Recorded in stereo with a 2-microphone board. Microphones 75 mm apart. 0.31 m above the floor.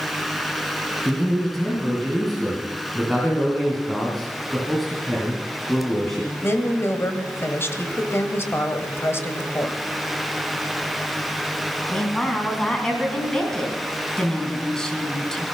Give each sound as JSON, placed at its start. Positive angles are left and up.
{"t": 1.1, "sound": "a man speaking", "side_deg": 5, "distance_m": 3.0}
{"t": 6.4, "sound": "a woman speaking", "side_deg": 35, "distance_m": 1.7}
{"t": 11.9, "sound": "a woman speaking", "side_deg": 10, "distance_m": 3.0}